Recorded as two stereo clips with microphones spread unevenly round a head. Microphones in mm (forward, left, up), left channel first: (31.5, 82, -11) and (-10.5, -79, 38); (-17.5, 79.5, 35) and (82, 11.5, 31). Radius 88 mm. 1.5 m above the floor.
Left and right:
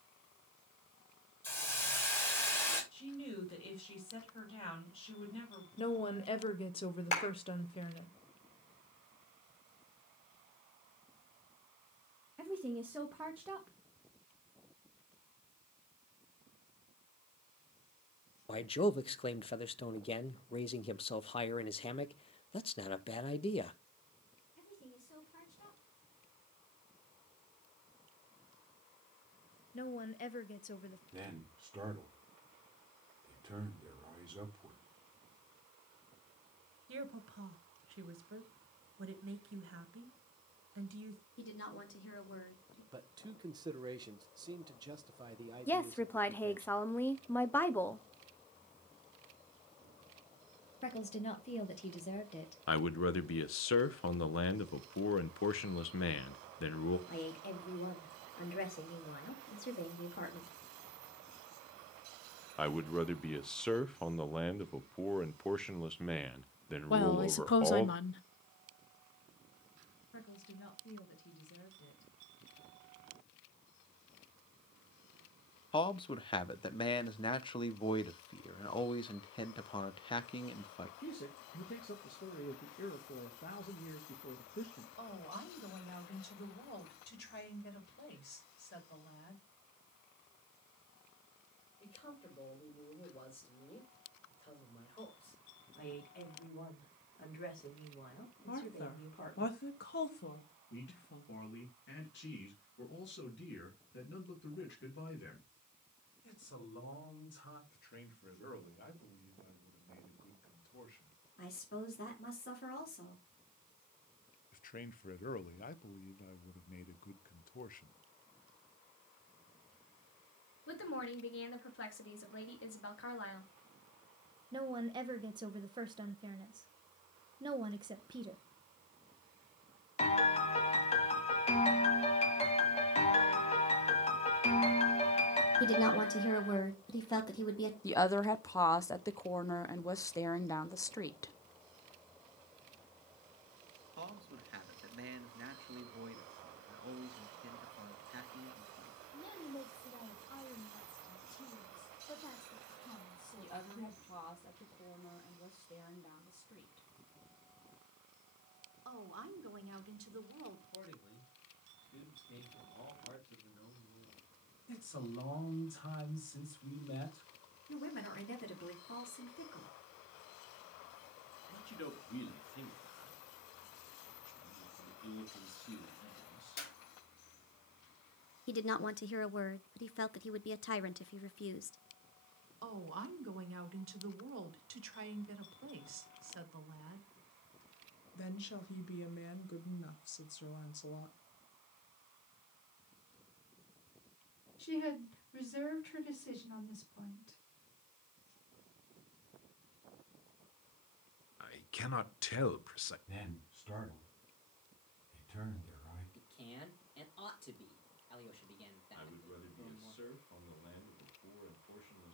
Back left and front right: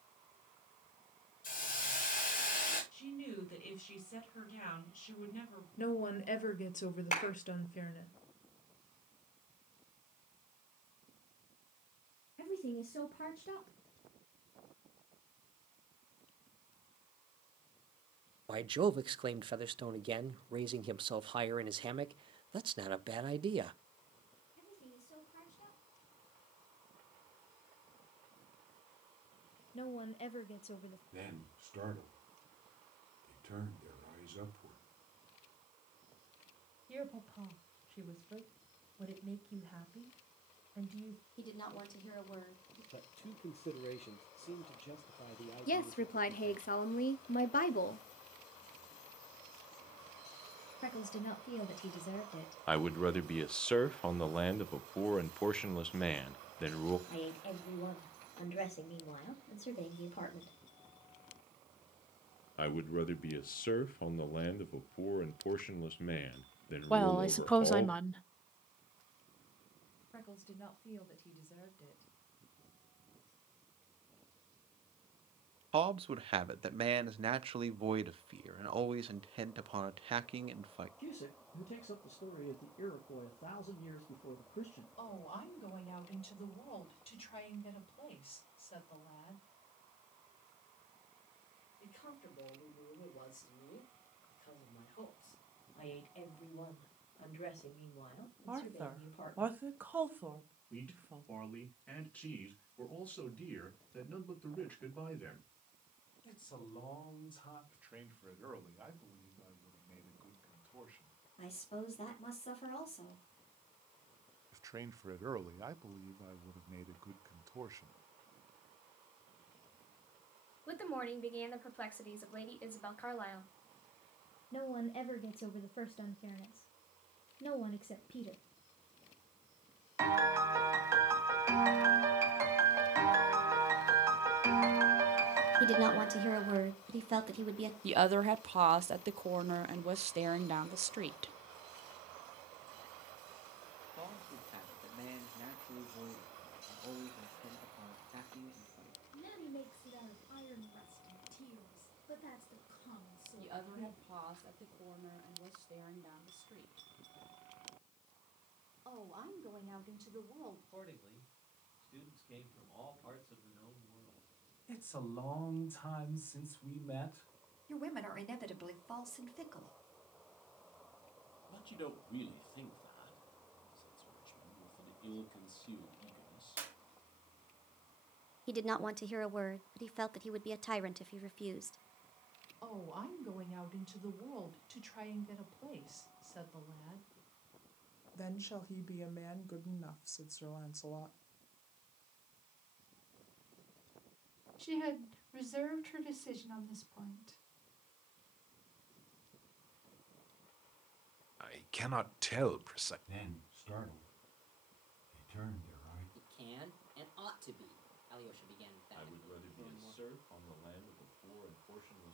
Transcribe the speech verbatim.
She knew that if she set her down, she would never... No one ever gets over the first unfairness. Everything is so parched up. By Jove, exclaimed Featherstone again, raising himself higher in his hammock. That's not a bad idea. Everything is so parched up. No one ever gets over the... Then, startled, they turned their eyes upward. Dear Papa, she whispered, would it make you happy? And do you... He did not want to hear a word. But two considerations seemed to justify the idea... Yes, replied Haig solemnly, my Bible. Freckles did not feel that he deserved it. I would rather be a serf on the land of a poor and portionless man than rule... I ate everyone, undressing meanwhile and surveying the apartment. I would rather be a serf on the land of a poor and portionless man than well, rule over all... Well, I suppose I'm on. Freckles did not feel that he deserved it. Hobbes would have it that man is naturally void of fear and always intent upon attacking and fighting. Cusick, who takes up the story of the Iroquois a thousand years before the Christian... Oh, I'm going out into the world to try and get a place, said the lad. Be comfortable in the room once in me, because of my hopes. I ate every one, undressing meanwhile, and surveying the apartment. Arthur Calthorpe. Wheat, barley, and cheese were all so dear that none but the rich could buy them. It's a long time trained for it early. I believe I would have made a good contortion. I suppose that must suffer also. If trained for it early, I believe I would have made a good contortion. With the morning began the perplexities of Lady Isabel Carlyle. No one ever gets over the first unfairness. No one except Peter. He did not want to hear a word, but he felt that he would be a... The other had paused at the corner and was staring down the street. Hobbes would have it that man is naturally void of fear and always intent upon attacking and fear. Man makes it out of iron dust and tears, but that's the common soul. The other had paused at the corner and was staring down the street. Oh, I'm going out into the world. Accordingly, students came from all parts of the known world. It's a long time since we met. You women are inevitably false and fickle. But you don't really think that, says Richmond with an ill-concealed eagerness. He did not want to hear a word, but he felt that he would be a tyrant if he refused. Oh, I'm going out into the world to try and get a place, said the lad. Then shall he be a man good enough, said Sir Lancelot. She had reserved her decision on this point. I cannot tell precisely. Then, startled, they turned their eyes. It can and ought to be. Alyosha began. I would rather be a serf on the land of a poor and portionless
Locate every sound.
1.4 s a hiss: 155° left, 2.5 m
2.9 s a woman speaking: 135° left, 5 m
5.8 s a woman speaking: 135° left, 1.0 m
7.1 s a clap: 130° left, 5.5 m
12.4 s a woman speaking: straight behind, 1.2 m
18.5 s a man speaking: 10° left, 0.6 m
24.6 s a woman speaking: 125° left, 3.5 m
29.7 s a woman speaking: 130° left, 0.6 m
31.1 s a man speaking: 35° right, 1.8 m
36.9 s a woman speaking: 120° right, 1.7 m
41.4 s a woman speaking: 95° left, 2.5 m
42.9 s a man speaking: 160° right, 0.7 m
45.7 s a woman speaking: 150° left, 0.7 m
50.8 s a woman speaking: 130° left, 1.5 m
52.7 s a man speaking: 65° left, 0.7 m
57.1 s a woman speaking: 120° left, 2 m
62.6 s a man speaking: 160° left, 0.6 m
66.9 s a woman speaking: 65° left, 0.6 m
70.1 s a woman speaking: 75° left, 2.5 m
75.7 s a man speaking: 5° left, 0.7 m
81.0 s a man speaking: 120° left, 1.3 m
85.0 s a woman speaking: 110° left, 5.5 m
91.8 s a man speaking: 140° left, 4 m
95.8 s a woman speaking: 115° left, 4 m
98.5 s a woman speaking: 40° left, 1.7 m
100.7 s a man speaking: 65° left, 2.5 m
106.2 s a man speaking: 95° left, 5 m
107.7 s a man speaking: 45° left, 3 m
111.4 s a woman speaking: 110° left, 4 m
114.5 s a man speaking: 30° left, 0.7 m
120.7 s a woman speaking: 70° left, 2.5 m
124.5 s a woman speaking: 155° right, 0.8 m
130.0 s a piano: 20° left, 1.6 m
135.6 s a woman speaking: 5° left, 1.9 m
137.8 s a woman speaking: straight ahead, 0.6 m
144.0 s a man speaking: 100° right, 1.4 m
149.1 s a woman speaking: 145° left, 2 m
153.4 s a woman speaking: 20° left, 2.5 m
158.8 s a woman speaking: 100° right, 1.7 m
160.7 s a man speaking: 60° left, 3 m
164.7 s a man speaking: 75° left, 3 m
167.7 s a woman speaking: 60° left, 4 m
171.5 s a man speaking: 95° left, 2 m
176.6 s a clap: 40° left, 3 m
178.5 s a woman speaking: 65° left, 0.6 m
182.6 s a woman speaking: 125° right, 1.5 m
188.2 s a woman speaking: 80° left, 1.3 m
194.6 s a woman speaking: 60° left, 4 m
201.4 s a man speaking: 55° left, 0.8 m
203.1 s a man speaking: 125° left, 5.5 m
206.2 s a man speaking: 15° left, 3 m
208.9 s a man speaking: 90° left, 2.5 m